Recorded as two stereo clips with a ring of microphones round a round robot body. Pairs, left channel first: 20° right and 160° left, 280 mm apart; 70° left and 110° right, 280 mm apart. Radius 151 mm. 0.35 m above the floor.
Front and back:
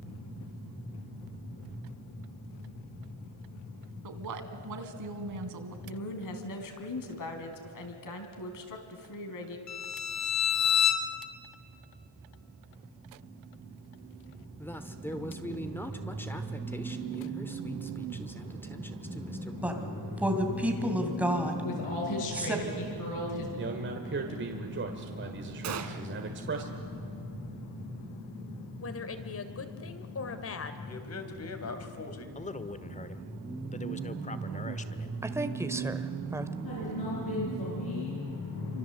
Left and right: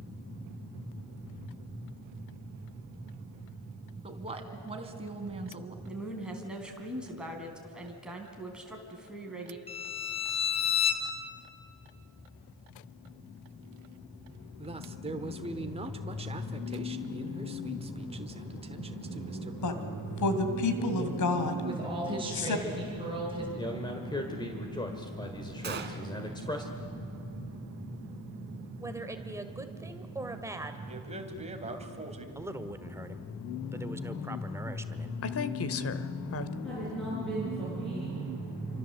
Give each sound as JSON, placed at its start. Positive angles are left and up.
{"t": 4.0, "sound": "a woman speaking", "azimuth_deg": 175, "distance_m": 3.0}
{"t": 5.8, "sound": "a woman speaking", "azimuth_deg": -25, "distance_m": 3.5}
{"t": 9.7, "sound": "a violin", "azimuth_deg": 0, "distance_m": 1.8}
{"t": 14.6, "sound": "a man speaking", "azimuth_deg": -90, "distance_m": 1.3}
{"t": 19.6, "sound": "a woman speaking", "azimuth_deg": 70, "distance_m": 2.5}
{"t": 21.6, "sound": "a woman speaking", "azimuth_deg": -40, "distance_m": 8.5}
{"t": 23.6, "sound": "a man speaking", "azimuth_deg": 135, "distance_m": 2.0}
{"t": 25.6, "sound": "a gunshot", "azimuth_deg": -165, "distance_m": 1.7}
{"t": 28.8, "sound": "a woman speaking", "azimuth_deg": -35, "distance_m": 2.0}
{"t": 30.9, "sound": "a man speaking", "azimuth_deg": -50, "distance_m": 3.0}
{"t": 32.4, "sound": "a man speaking", "azimuth_deg": -45, "distance_m": 1.2}
{"t": 35.2, "sound": "a woman speaking", "azimuth_deg": 80, "distance_m": 1.3}
{"t": 36.6, "sound": "a woman speaking", "azimuth_deg": -20, "distance_m": 6.5}